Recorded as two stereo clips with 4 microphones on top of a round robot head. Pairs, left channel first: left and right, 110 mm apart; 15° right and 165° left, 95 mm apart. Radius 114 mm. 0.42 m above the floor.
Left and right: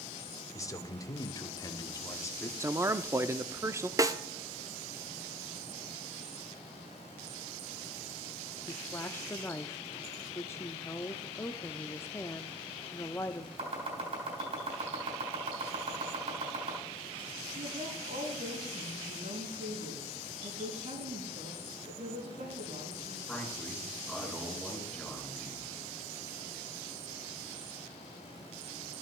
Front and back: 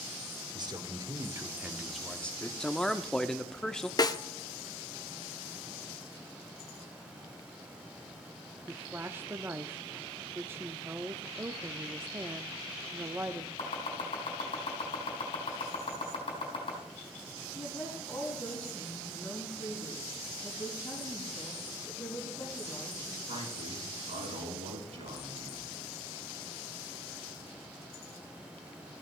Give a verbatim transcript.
He still continued to attend to his wife's business. Some are employed in the personal. He flashed the knife, which he held open in his hand, in the light of He had left all those things known previously, but they telling himself that there was a better life. Frankly, I don't want to John.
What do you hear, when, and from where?
0.5 s a man speaking: 145° left, 2 m; by 2.5 s 40° left, 1.7 m
2.6 s a man speaking: 90° right, 0.7 m
4.0 s a snare drum: 40° right, 0.9 m
8.7 s a woman speaking: 130° left, 0.8 m
13.6 s chopping: 50° right, 4 m
17.6 s a woman speaking: 80° right, 6 m
23.3 s a man speaking: 175° left, 6.5 m